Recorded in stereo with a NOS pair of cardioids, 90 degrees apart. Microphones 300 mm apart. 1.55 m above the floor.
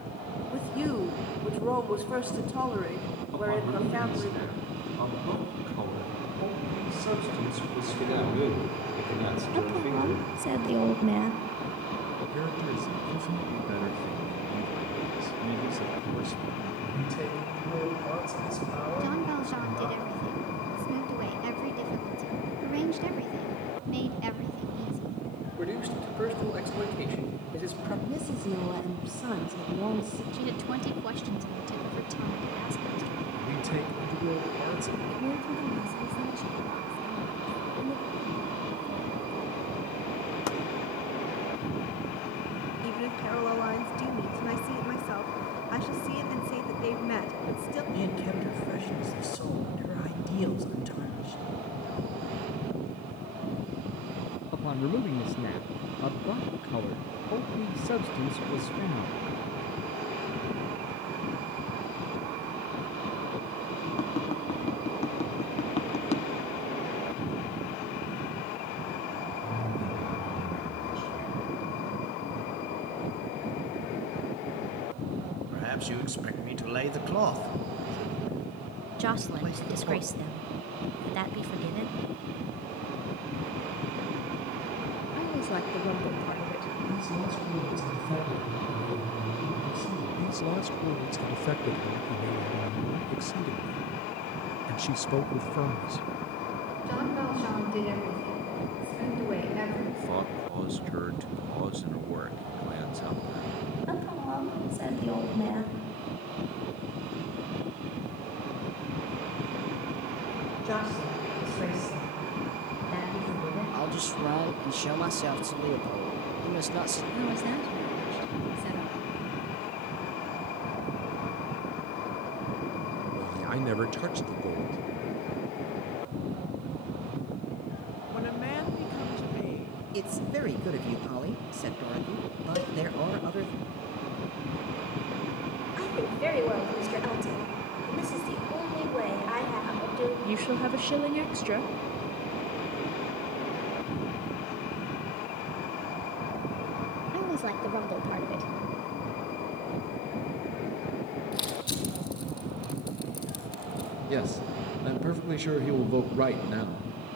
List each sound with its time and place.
0.5 s a woman speaking: 5° right, 3.5 m
3.3 s a man speaking: 65° right, 5 m
7.9 s a man speaking: 25° right, 5 m
9.5 s a woman speaking: 25° right, 1.5 m
12.3 s a man speaking: 50° right, 2.5 m
16.8 s a man speaking: 5° left, 9 m
19.0 s a woman speaking: 70° right, 1.3 m
25.6 s a man speaking: 5° right, 4.5 m
28.1 s a woman speaking: 15° right, 2.5 m
30.3 s a woman speaking: 70° right, 1.3 m
33.4 s a man speaking: 35° right, 1.9 m
35.1 s a woman speaking: 30° right, 3 m
40.5 s chopping: 60° left, 1.6 m
42.8 s a woman speaking: 60° left, 1.5 m
47.9 s a man speaking: 45° left, 3.5 m
54.5 s a man speaking: 40° left, 0.6 m
64.0 s tapping: 20° left, 1.5 m
69.4 s a man speaking: straight ahead, 9 m
75.5 s a man speaking: 55° right, 2 m
79.0 s a woman speaking: 70° right, 0.9 m
85.2 s a woman speaking: 30° left, 1.7 m
86.9 s a man speaking: 15° right, 9.5 m
90.2 s a man speaking: 65° left, 0.6 m
96.9 s a woman speaking: 5° right, 7.5 m
99.9 s a man speaking: 40° right, 0.7 m
103.9 s a woman speaking: 5° right, 8.5 m
110.6 s a woman speaking: straight ahead, 6.5 m
113.7 s a man speaking: 65° right, 0.7 m
117.1 s a woman speaking: 30° right, 2.5 m
123.1 s a man speaking: 50° right, 0.8 m
128.1 s a woman speaking: 70° left, 1.1 m
129.9 s a man speaking: 50° right, 1.5 m
132.6 s a cowbell: 25° left, 1.1 m
135.8 s a woman speaking: straight ahead, 5.5 m
140.2 s a woman speaking: 30° right, 1.0 m
147.1 s a woman speaking: 25° right, 0.7 m
151.3 s crushing: 15° left, 5 m
154.1 s a man speaking: 35° right, 2 m